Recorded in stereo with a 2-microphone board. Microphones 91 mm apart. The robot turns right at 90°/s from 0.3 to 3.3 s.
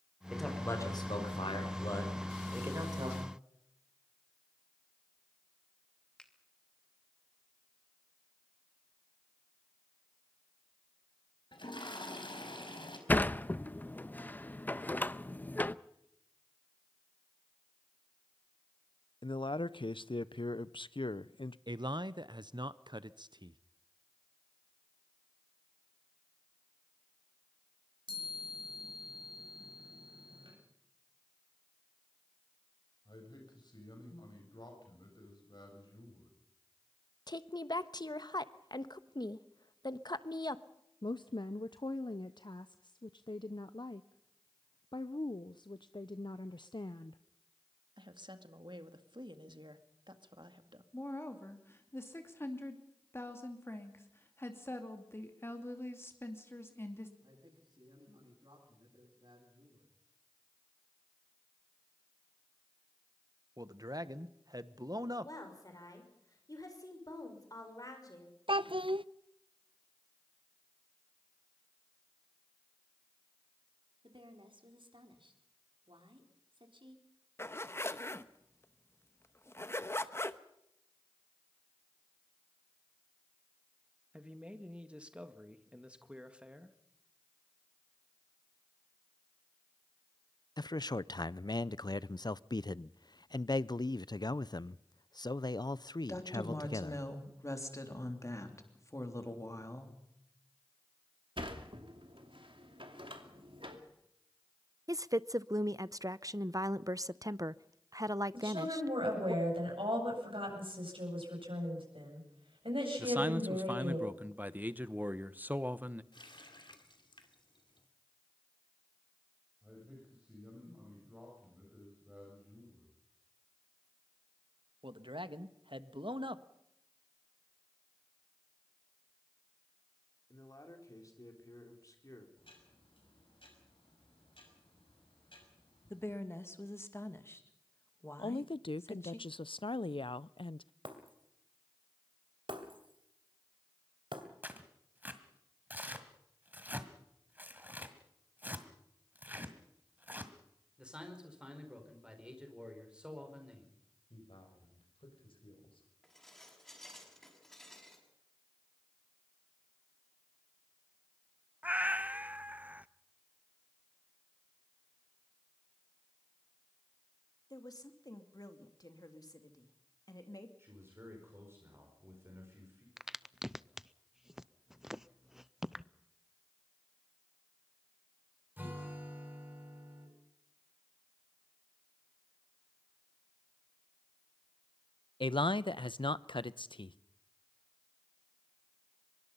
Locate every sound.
0.3 s a man speaking: 10° right, 5.5 m; by 3.1 s 115° right, 5.5 m
6.2 s a finger snap: 10° left (ahead or behind), 2.5 m
11.5 s a toilet flushing: 65° left (ahead or behind), 4 m
13.1 s a sliding door: 20° left (ahead or behind), 0.6 m
19.2 s a man speaking: 70° left (ahead or behind), 0.8 m
21.7 s a man speaking: 55° right (ahead or behind), 0.6 m
28.1 s a chime: 65° right (ahead or behind), 8 m
33.0 s a man speaking: 55° left (ahead or behind), 7.5 m
37.3 s a woman speaking: 50° left (ahead or behind), 1.2 m
41.0 s a woman speaking: 60° left (ahead or behind), 0.8 m
48.0 s a woman speaking: 60° right (ahead or behind), 2 m
50.9 s a woman speaking: 30° left (ahead or behind), 2.5 m
57.2 s a man speaking: 55° right (ahead or behind), 9.5 m
63.6 s a man speaking: 45° right (ahead or behind), 1.2 m
65.2 s a woman speaking: 40° left (ahead or behind), 6 m
68.5 s a child speaking: 75° right (ahead or behind), 0.7 m
74.0 s a woman speaking: 70° right (ahead or behind), 4 m
77.4 s a zipper: 30° left (ahead or behind), 1.0 m
84.1 s a man speaking: 15° right (ahead or behind), 1.8 m
90.6 s a man speaking: 50° left (ahead or behind), 0.6 m
96.1 s a woman speaking: 35° left (ahead or behind), 3.5 m
101.4 s a sliding door: 75° right (ahead or behind), 2.5 m
104.9 s a woman speaking: 40° right (ahead or behind), 0.6 m
108.3 s a woman speaking: 80° right, 8 m
113.0 s a man speaking: 20° right (ahead or behind), 0.9 m
116.1 s a running tap: 60° left (ahead or behind), 2.5 m
119.6 s a man speaking: 15° right (ahead or behind), 7.5 m
124.8 s a man speaking: 70° right (ahead or behind), 1.3 m
130.3 s a man speaking: 40° left (ahead or behind), 4 m
132.4 s ticking: 75° left (ahead or behind), 6.5 m
135.9 s a woman speaking: 30° left (ahead or behind), 2 m
138.2 s a woman speaking: 75° left (ahead or behind), 0.5 m
140.8 s breaking glass: 70° right (ahead or behind), 2.5 m
144.4 s tearing paper: 20° right (ahead or behind), 1.9 m
150.8 s a man speaking: 10° right (ahead or behind), 5 m
154.1 s a man speaking: 85° left, 6.5 m
156.0 s dishes clattering: 5° left (ahead or behind), 6.5 m
161.6 s a cat meowing: 15° right (ahead or behind), 0.6 m
167.5 s a woman speaking: 45° left (ahead or behind), 2.5 m
170.6 s a man speaking: 30° right (ahead or behind), 5 m
173.0 s a crack: 5° right (ahead or behind), 0.5 m
178.6 s a guitar: 20° right (ahead or behind), 7 m
185.2 s a man speaking: 70° left (ahead or behind), 0.7 m